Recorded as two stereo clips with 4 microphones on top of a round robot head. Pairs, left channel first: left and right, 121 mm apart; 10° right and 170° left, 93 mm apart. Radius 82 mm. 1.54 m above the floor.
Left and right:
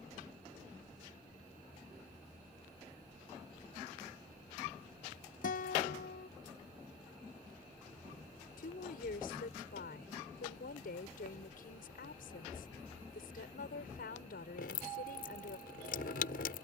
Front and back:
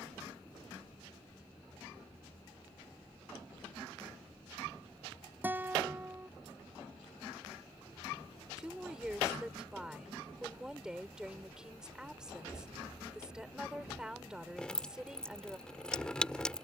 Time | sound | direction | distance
5.4 | a guitar | 100° left | ?
8.6 | a woman speaking | 85° left | ?
14.6 | dripping | 70° left | ?